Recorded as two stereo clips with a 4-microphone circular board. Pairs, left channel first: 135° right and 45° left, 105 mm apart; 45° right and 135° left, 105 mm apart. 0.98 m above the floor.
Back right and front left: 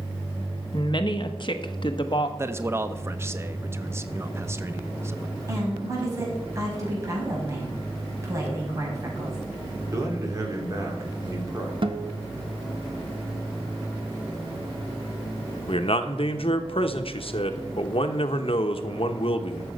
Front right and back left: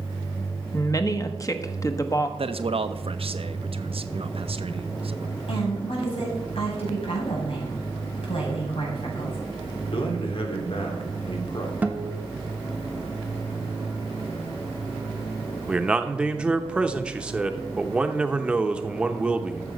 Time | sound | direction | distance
0.7 | a woman speaking | 100° right | 1.1 m
2.4 | a man speaking | 110° left | 0.9 m
5.5 | a woman speaking | 15° right | 5.5 m
9.9 | a man speaking | 15° right | 3 m
11.8 | a guitar | 65° left | 1.4 m
15.7 | a man speaking | 145° right | 0.9 m